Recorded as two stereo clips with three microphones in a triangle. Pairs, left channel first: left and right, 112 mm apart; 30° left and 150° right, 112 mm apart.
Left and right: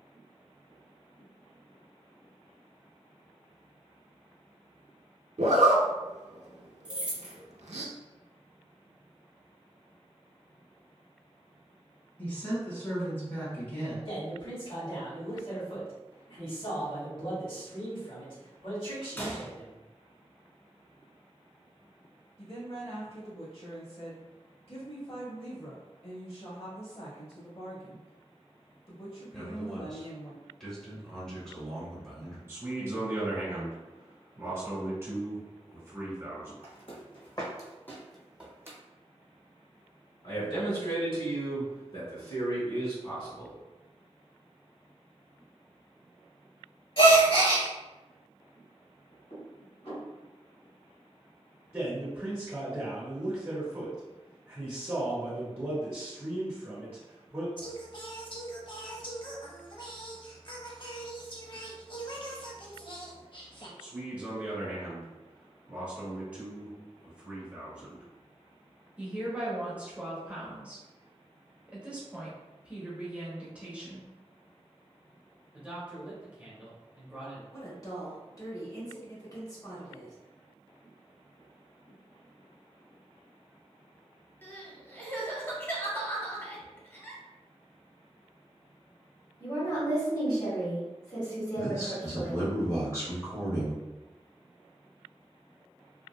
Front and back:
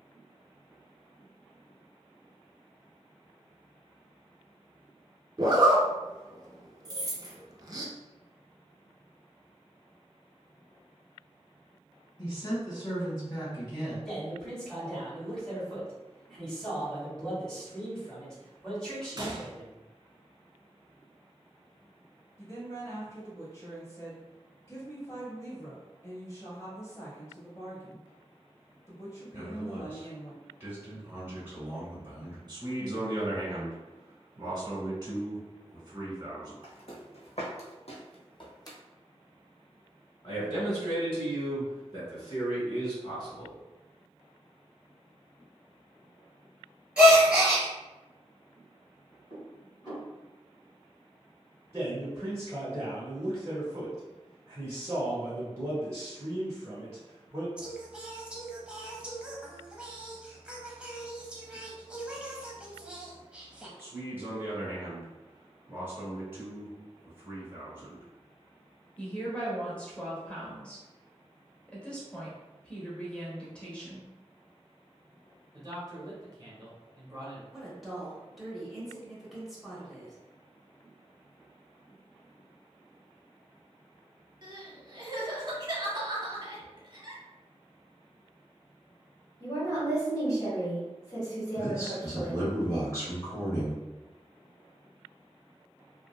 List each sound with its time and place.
5.4 s a zipper: 95° right, 0.5 m
6.8 s keys jangling: 160° right, 0.8 m
12.2 s a woman speaking: 30° left, 1.8 m
14.1 s a man speaking: 115° left, 1.7 m
19.2 s a gunshot: 160° left, 0.6 m
22.4 s a woman speaking: 85° left, 1.6 m
29.3 s a man speaking: 170° left, 1.1 m
32.5 s a man speaking: 140° right, 1.8 m
36.6 s footsteps: 55° left, 1.5 m; by 38.8 s 30° right, 0.9 m
40.2 s a man speaking: 65° left, 1.5 m
47.0 s a gasp: 130° left, 1.2 m
49.3 s dishes clattering: 75° left, 1.7 m
51.7 s a man speaking: 130° right, 1.2 m
57.6 s singing: 130° left, 0.5 m
63.8 s a man speaking: 140° right, 0.9 m
69.0 s a woman speaking: 35° right, 0.9 m
75.5 s a man speaking: 160° right, 1.1 m
77.5 s a woman speaking: 125° left, 1.3 m
84.4 s crying: 160° left, 0.9 m
89.4 s a woman speaking: 70° left, 1.7 m
91.5 s a man speaking: 60° left, 1.3 m